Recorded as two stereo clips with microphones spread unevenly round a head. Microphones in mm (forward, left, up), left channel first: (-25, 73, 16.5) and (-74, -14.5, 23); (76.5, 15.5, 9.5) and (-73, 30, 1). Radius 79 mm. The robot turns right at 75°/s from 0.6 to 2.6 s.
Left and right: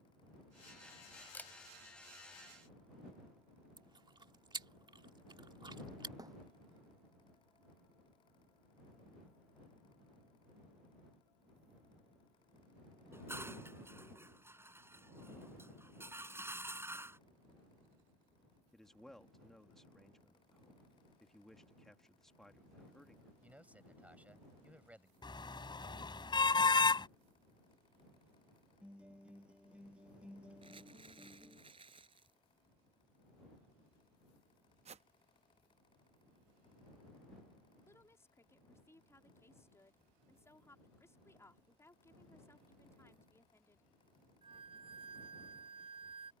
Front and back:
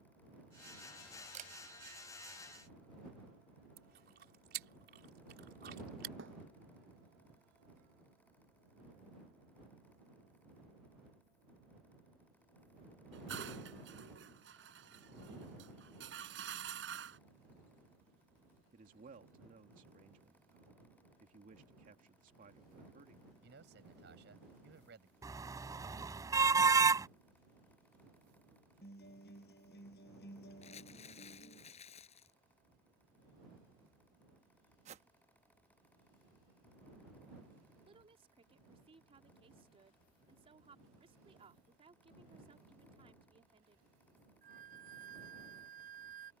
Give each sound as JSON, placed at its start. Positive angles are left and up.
{"t": 1.3, "sound": "a camera shutter", "azimuth_deg": 130}
{"t": 3.8, "sound": "chewing", "azimuth_deg": -160}
{"t": 6.2, "sound": "a thud", "azimuth_deg": -170}
{"t": 13.1, "sound": "dishes clattering", "azimuth_deg": 175}
{"t": 18.7, "sound": "a man speaking", "azimuth_deg": 145}
{"t": 23.4, "sound": "a man speaking", "azimuth_deg": 165}
{"t": 25.2, "sound": "a car horn", "azimuth_deg": 105}
{"t": 28.8, "sound": "a guitar", "azimuth_deg": -35}
{"t": 30.6, "sound": "crumpling", "azimuth_deg": -60}
{"t": 34.9, "sound": "a whoosh", "azimuth_deg": -135}
{"t": 37.9, "sound": "a woman speaking", "azimuth_deg": 125}
{"t": 44.4, "sound": "a flute", "azimuth_deg": -145}